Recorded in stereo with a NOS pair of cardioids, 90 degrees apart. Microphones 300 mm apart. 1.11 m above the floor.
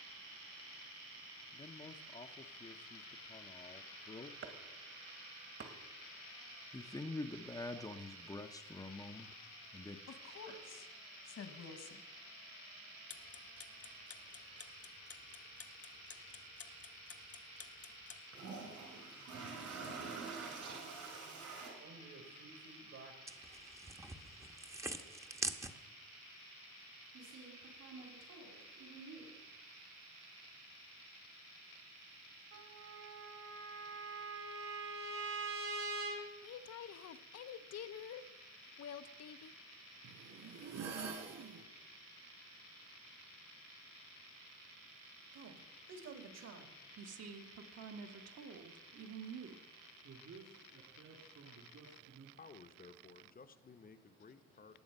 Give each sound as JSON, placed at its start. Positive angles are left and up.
{"t": 1.5, "sound": "a man speaking", "azimuth_deg": 20, "distance_m": 0.7}
{"t": 4.4, "sound": "chopping", "azimuth_deg": -50, "distance_m": 1.9}
{"t": 6.7, "sound": "a man speaking", "azimuth_deg": 10, "distance_m": 0.7}
{"t": 10.1, "sound": "a woman speaking", "azimuth_deg": 60, "distance_m": 1.6}
{"t": 13.1, "sound": "ticking", "azimuth_deg": 55, "distance_m": 1.3}
{"t": 18.3, "sound": "a toilet flushing", "azimuth_deg": -70, "distance_m": 4.0}
{"t": 21.8, "sound": "a man speaking", "azimuth_deg": -65, "distance_m": 2.5}
{"t": 23.3, "sound": "tearing paper", "azimuth_deg": -10, "distance_m": 0.9}
{"t": 27.1, "sound": "a woman speaking", "azimuth_deg": -70, "distance_m": 3.5}
{"t": 32.5, "sound": "a trumpet", "azimuth_deg": -65, "distance_m": 3.0}
{"t": 36.4, "sound": "a woman speaking", "azimuth_deg": 55, "distance_m": 0.8}
{"t": 40.0, "sound": "a zipper", "azimuth_deg": -65, "distance_m": 4.0}
{"t": 45.3, "sound": "a man speaking", "azimuth_deg": -65, "distance_m": 2.5}
{"t": 47.0, "sound": "a woman speaking", "azimuth_deg": -60, "distance_m": 1.5}
{"t": 50.0, "sound": "a man speaking", "azimuth_deg": -60, "distance_m": 3.0}
{"t": 52.4, "sound": "a man speaking", "azimuth_deg": 30, "distance_m": 0.9}